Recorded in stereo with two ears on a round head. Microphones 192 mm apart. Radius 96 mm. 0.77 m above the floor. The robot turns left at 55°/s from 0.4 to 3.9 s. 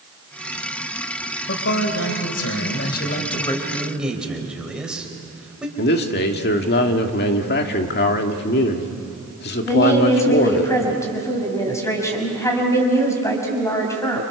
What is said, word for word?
So far as I'm concerned, I should like to break the engagement, Julius. We- In this stage, there is not enough manufacturing power in the community to supply much more. The name is really present to the Food Administration, having been used by two large firms.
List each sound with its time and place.
1.5 s a man speaking: 130° left, 4 m; by 5.7 s 5° right, 4 m
5.8 s a man speaking: 50° left (ahead or behind), 2 m
9.6 s a woman speaking: 15° left (ahead or behind), 5.5 m